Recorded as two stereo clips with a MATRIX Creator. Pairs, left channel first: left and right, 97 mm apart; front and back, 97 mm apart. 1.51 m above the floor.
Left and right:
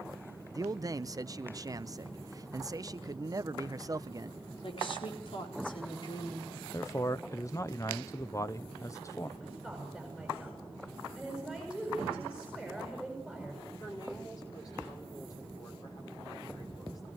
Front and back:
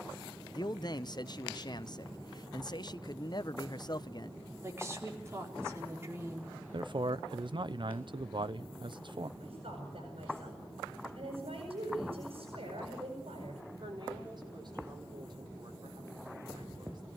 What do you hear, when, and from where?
0.5 s a man speaking: 40° right, 0.7 m
4.6 s a woman speaking: 120° left, 4.5 m
6.7 s a man speaking: 145° left, 0.8 m
9.4 s a woman speaking: 170° left, 7.5 m
13.8 s a woman speaking: 140° left, 5.5 m